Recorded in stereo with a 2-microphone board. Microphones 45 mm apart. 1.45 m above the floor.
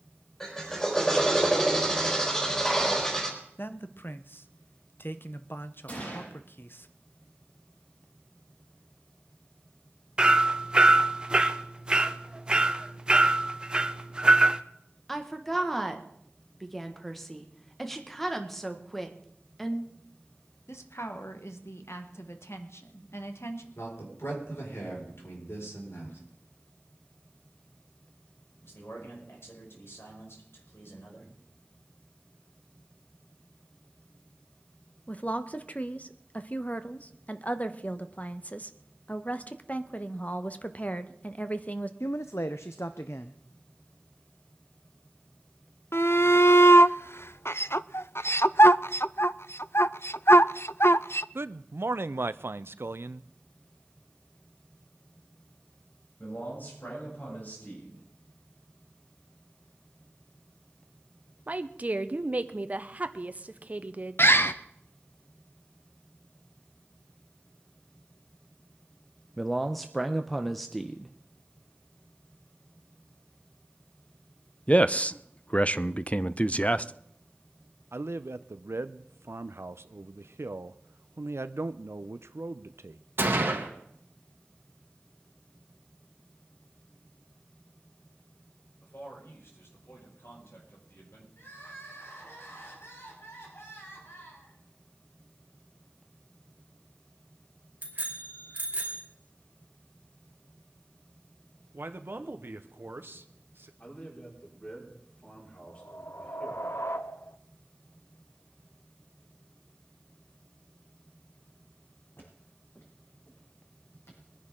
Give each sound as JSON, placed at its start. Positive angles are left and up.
{"t": 0.4, "sound": "a drill", "side_deg": 15, "distance_m": 4.0}
{"t": 3.6, "sound": "a man speaking", "side_deg": 50, "distance_m": 0.9}
{"t": 5.9, "sound": "a gunshot", "side_deg": 35, "distance_m": 9.0}
{"t": 10.2, "sound": "hammering", "side_deg": -20, "distance_m": 0.6}
{"t": 15.1, "sound": "a woman speaking", "side_deg": 5, "distance_m": 1.6}
{"t": 20.7, "sound": "a woman speaking", "side_deg": 80, "distance_m": 1.3}
{"t": 23.8, "sound": "a man speaking", "side_deg": 70, "distance_m": 5.5}
{"t": 28.6, "sound": "a man speaking", "side_deg": 65, "distance_m": 5.0}
{"t": 35.1, "sound": "a woman speaking", "side_deg": 35, "distance_m": 0.9}
{"t": 42.0, "sound": "a man speaking", "side_deg": 85, "distance_m": 0.6}
{"t": 45.9, "sound": "a shout", "side_deg": 65, "distance_m": 0.5}
{"t": 51.4, "sound": "a man speaking", "side_deg": -60, "distance_m": 0.5}
{"t": 56.2, "sound": "a man speaking", "side_deg": 45, "distance_m": 8.0}
{"t": 61.5, "sound": "a woman speaking", "side_deg": -35, "distance_m": 0.9}
{"t": 64.2, "sound": "a bird", "side_deg": 60, "distance_m": 0.7}
{"t": 69.4, "sound": "a man speaking", "side_deg": 0, "distance_m": 0.6}
{"t": 74.7, "sound": "a man speaking", "side_deg": 30, "distance_m": 0.5}
{"t": 77.9, "sound": "a man speaking", "side_deg": -75, "distance_m": 0.6}
{"t": 83.2, "sound": "a gunshot", "side_deg": -60, "distance_m": 2.5}
{"t": 88.8, "sound": "a man speaking", "side_deg": 70, "distance_m": 5.5}
{"t": 91.4, "sound": "crying", "side_deg": 60, "distance_m": 5.0}
{"t": 97.8, "sound": "a bicycle bell", "side_deg": -40, "distance_m": 3.0}
{"t": 101.7, "sound": "a man speaking", "side_deg": -55, "distance_m": 1.1}
{"t": 103.8, "sound": "a man speaking", "side_deg": 35, "distance_m": 5.0}
{"t": 105.7, "sound": "a whoosh", "side_deg": 65, "distance_m": 0.7}
{"t": 112.2, "sound": "footsteps", "side_deg": 65, "distance_m": 7.0}